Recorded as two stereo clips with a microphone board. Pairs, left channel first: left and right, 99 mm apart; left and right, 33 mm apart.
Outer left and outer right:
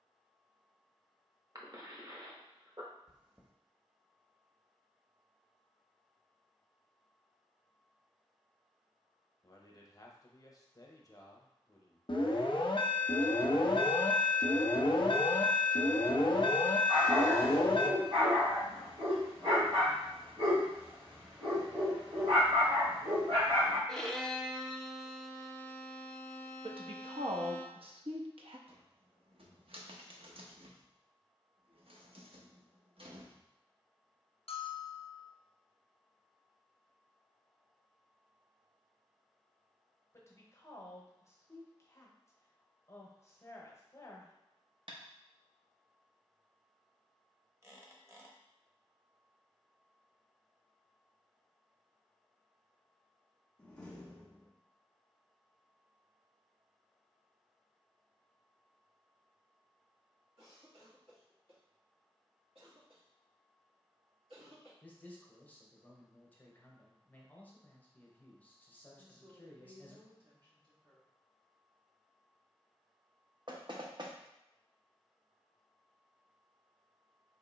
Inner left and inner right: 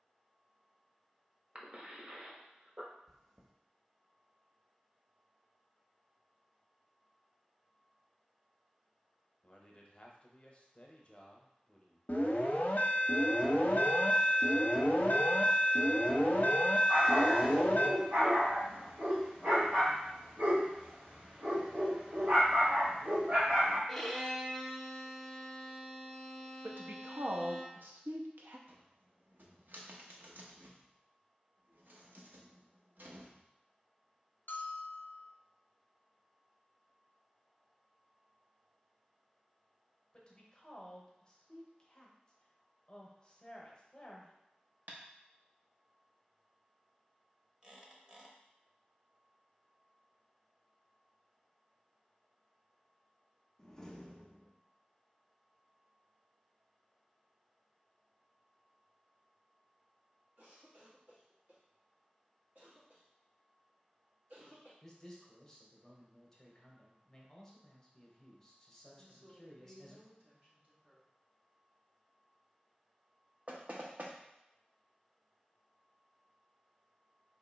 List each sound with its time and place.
1.6 s a cough: 35° right (ahead or behind), 1.0 m
3.1 s chewing: 5° right (ahead or behind), 0.7 m
9.4 s a man speaking: 35° left (ahead or behind), 0.8 m
12.1 s an alarm: 55° left (ahead or behind), 0.5 m
16.9 s a dog barking: 65° right (ahead or behind), 1.6 m
23.9 s a violin: centre (ahead or behind), 0.6 m
26.6 s a woman speaking: 70° right (ahead or behind), 0.7 m
28.7 s a cupboard door: 65° right (ahead or behind), 0.7 m
34.5 s a bell: 75° left (ahead or behind), 0.6 m
40.1 s a woman speaking: 30° left (ahead or behind), 0.9 m
44.9 s tapping: 55° right (ahead or behind), 0.7 m
47.6 s a squeak: 30° right (ahead or behind), 0.8 m
53.6 s a door slam: 10° left (ahead or behind), 0.9 m
60.4 s a cough: 65° right (ahead or behind), 2 m
64.8 s a man speaking: 15° left (ahead or behind), 0.9 m
69.0 s a woman speaking: 50° right (ahead or behind), 2 m
73.5 s knocking: 50° right (ahead or behind), 0.7 m